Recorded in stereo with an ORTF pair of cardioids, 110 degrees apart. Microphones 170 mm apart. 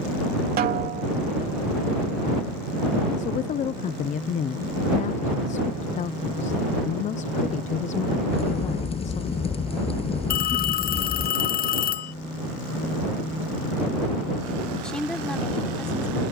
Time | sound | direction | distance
0.6 | a snare drum | 60° right | ?
3.2 | a woman speaking | 45° left | ?
8.3 | a crack | 35° left | ?
10.3 | a phone ringing | 60° left | ?
14.8 | a woman speaking | 5° left | ?